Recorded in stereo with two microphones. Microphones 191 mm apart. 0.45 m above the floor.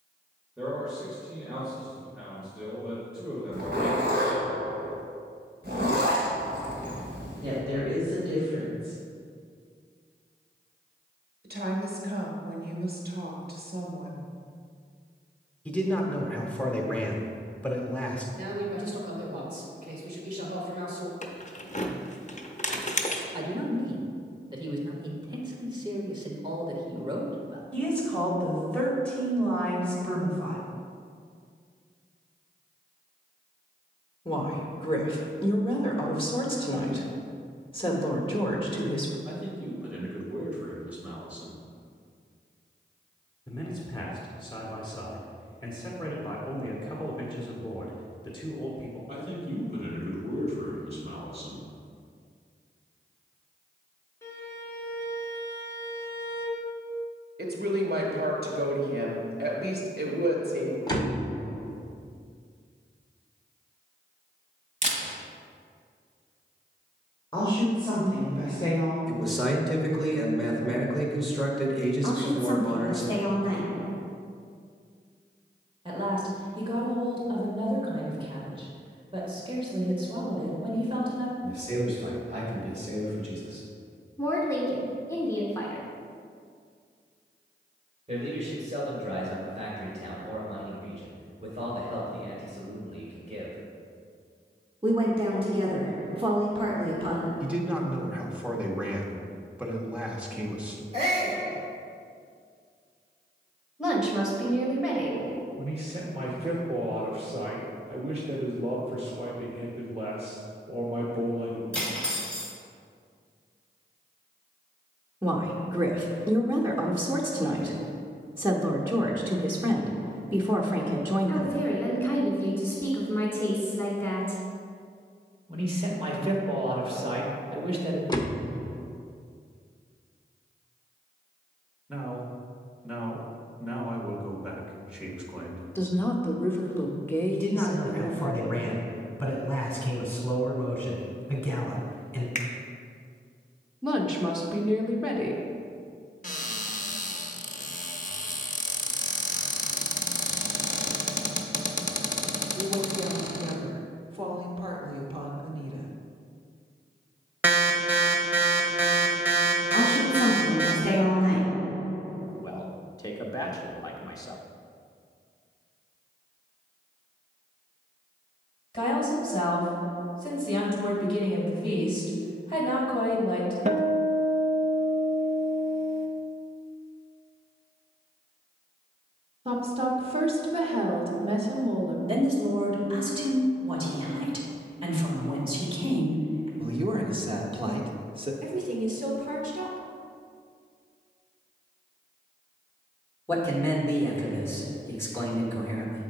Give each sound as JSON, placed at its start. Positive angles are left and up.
{"t": 0.6, "sound": "a man speaking", "side_deg": -5, "distance_m": 1.4}
{"t": 3.5, "sound": "a zipper", "side_deg": -60, "distance_m": 2.5}
{"t": 7.4, "sound": "a woman speaking", "side_deg": -30, "distance_m": 1.8}
{"t": 11.4, "sound": "a woman speaking", "side_deg": -55, "distance_m": 1.2}
{"t": 15.7, "sound": "a man speaking", "side_deg": 5, "distance_m": 1.0}
{"t": 18.4, "sound": "a man speaking", "side_deg": -40, "distance_m": 2.0}
{"t": 21.2, "sound": "keys jangling", "side_deg": 40, "distance_m": 0.6}
{"t": 23.3, "sound": "a man speaking", "side_deg": -25, "distance_m": 1.1}
{"t": 27.7, "sound": "a woman speaking", "side_deg": 5, "distance_m": 2.0}
{"t": 34.2, "sound": "a woman speaking", "side_deg": 25, "distance_m": 1.1}
{"t": 39.2, "sound": "a man speaking", "side_deg": -5, "distance_m": 1.8}
{"t": 43.5, "sound": "a man speaking", "side_deg": 25, "distance_m": 1.4}
{"t": 49.1, "sound": "a man speaking", "side_deg": -35, "distance_m": 2.5}
{"t": 54.2, "sound": "a violin", "side_deg": 15, "distance_m": 1.0}
{"t": 57.4, "sound": "a woman speaking", "side_deg": -55, "distance_m": 1.4}
{"t": 60.9, "sound": "a door slam", "side_deg": 20, "distance_m": 1.7}
{"t": 64.8, "sound": "a camera shutter", "side_deg": -35, "distance_m": 1.1}
{"t": 67.3, "sound": "a woman speaking", "side_deg": 25, "distance_m": 1.4}
{"t": 69.1, "sound": "a man speaking", "side_deg": 0, "distance_m": 1.0}
{"t": 72.0, "sound": "a woman speaking", "side_deg": 25, "distance_m": 2.0}
{"t": 75.8, "sound": "a woman speaking", "side_deg": -25, "distance_m": 1.3}
{"t": 81.4, "sound": "a man speaking", "side_deg": -35, "distance_m": 2.5}
{"t": 84.2, "sound": "a woman speaking", "side_deg": 15, "distance_m": 0.8}
{"t": 88.1, "sound": "a man speaking", "side_deg": -35, "distance_m": 1.4}
{"t": 94.8, "sound": "a woman speaking", "side_deg": -25, "distance_m": 0.8}
{"t": 97.4, "sound": "a man speaking", "side_deg": -5, "distance_m": 0.9}
{"t": 100.9, "sound": "a shout", "side_deg": -30, "distance_m": 1.6}
{"t": 103.8, "sound": "a woman speaking", "side_deg": -5, "distance_m": 2.0}
{"t": 105.6, "sound": "a man speaking", "side_deg": -30, "distance_m": 1.1}
{"t": 111.7, "sound": "cutlery clinking", "side_deg": 5, "distance_m": 1.7}
{"t": 115.2, "sound": "a woman speaking", "side_deg": -10, "distance_m": 0.7}
{"t": 121.3, "sound": "a woman speaking", "side_deg": 10, "distance_m": 1.6}
{"t": 125.5, "sound": "a man speaking", "side_deg": -30, "distance_m": 1.4}
{"t": 128.1, "sound": "a door slam", "side_deg": 20, "distance_m": 0.7}
{"t": 131.9, "sound": "a man speaking", "side_deg": -5, "distance_m": 1.2}
{"t": 135.8, "sound": "a woman speaking", "side_deg": 10, "distance_m": 0.8}
{"t": 137.3, "sound": "a man speaking", "side_deg": 10, "distance_m": 1.3}
{"t": 142.3, "sound": "a finger snap", "side_deg": 40, "distance_m": 0.6}
{"t": 143.8, "sound": "a woman speaking", "side_deg": -5, "distance_m": 0.7}
{"t": 146.2, "sound": "a cupboard door", "side_deg": 45, "distance_m": 0.5}
{"t": 152.6, "sound": "a woman speaking", "side_deg": -30, "distance_m": 1.0}
{"t": 157.4, "sound": "an alarm", "side_deg": -10, "distance_m": 1.1}
{"t": 159.7, "sound": "a woman speaking", "side_deg": 45, "distance_m": 1.0}
{"t": 162.4, "sound": "a man speaking", "side_deg": 20, "distance_m": 0.7}
{"t": 168.7, "sound": "a woman speaking", "side_deg": 25, "distance_m": 2.5}
{"t": 173.7, "sound": "a guitar", "side_deg": -35, "distance_m": 0.5}
{"t": 179.4, "sound": "a woman speaking", "side_deg": -30, "distance_m": 1.1}
{"t": 182.1, "sound": "a woman speaking", "side_deg": -30, "distance_m": 1.7}
{"t": 186.6, "sound": "a man speaking", "side_deg": -25, "distance_m": 0.8}
{"t": 188.4, "sound": "a woman speaking", "side_deg": -40, "distance_m": 1.4}
{"t": 193.3, "sound": "a man speaking", "side_deg": 15, "distance_m": 1.3}